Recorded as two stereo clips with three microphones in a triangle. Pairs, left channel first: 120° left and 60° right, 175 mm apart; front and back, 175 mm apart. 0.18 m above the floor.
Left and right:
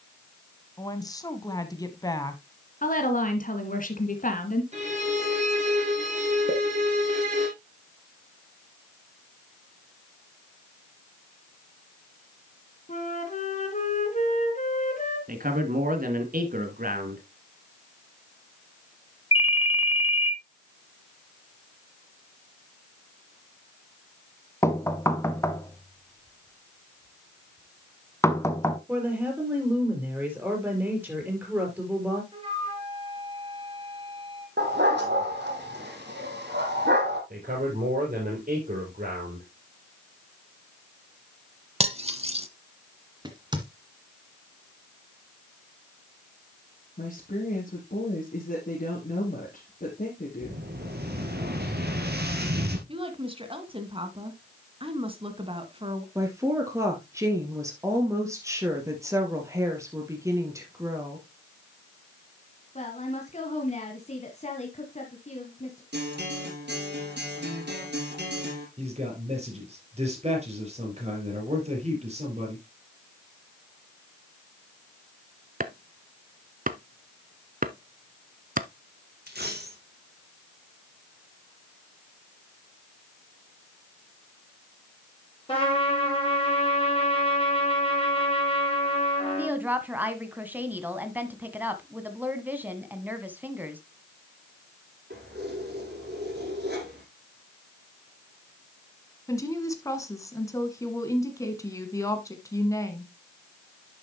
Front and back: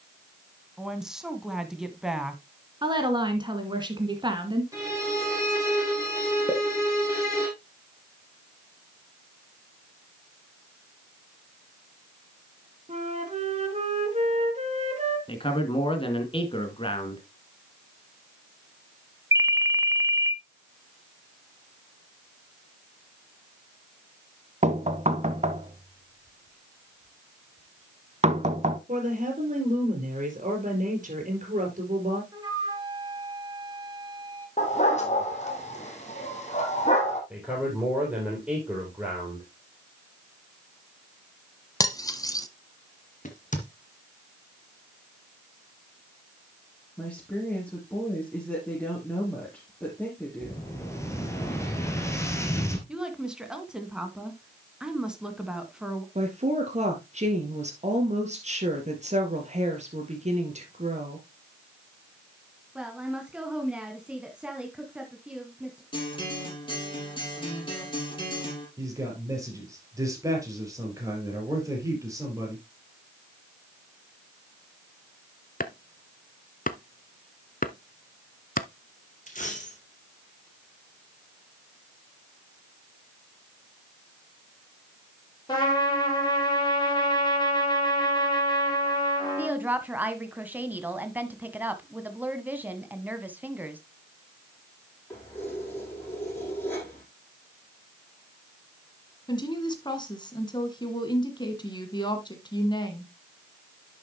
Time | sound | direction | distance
0.8 | a woman speaking | 100° left | 1.3 m
2.8 | a woman speaking | 125° left | 2 m
4.7 | a violin | 110° right | 5 m
6.5 | a pop | 75° right | 2.5 m
12.9 | a flute | 145° left | 2 m
15.3 | a man speaking | 55° right | 2 m
19.3 | a ringtone | 125° left | 0.5 m
24.6 | knocking | 175° right | 0.9 m
28.9 | a woman speaking | 140° right | 4.5 m
32.3 | a flute | 115° right | 3 m
34.6 | a dog barking | 50° right | 2.5 m
37.3 | a man speaking | 100° right | 6 m
41.8 | cutlery clinking | 55° right | 1.0 m
43.2 | a crack | 5° right | 1.9 m
47.0 | a woman speaking | 80° left | 3.5 m
50.4 | an explosion | 75° right | 2 m
52.9 | a woman speaking | 95° right | 1.8 m
56.1 | a woman speaking | 130° right | 3 m
62.8 | a woman speaking | 100° left | 1.6 m
65.9 | a guitar | 60° right | 4.5 m
68.8 | a man speaking | 110° right | 5 m
75.6 | chopping | 30° right | 0.7 m
79.3 | a dropped coin | 45° right | 2.5 m
85.5 | a trumpet | 60° left | 4.5 m
89.4 | a woman speaking | 120° right | 1.2 m
95.1 | keys jangling | 75° right | 6 m
99.3 | a woman speaking | 55° left | 1.9 m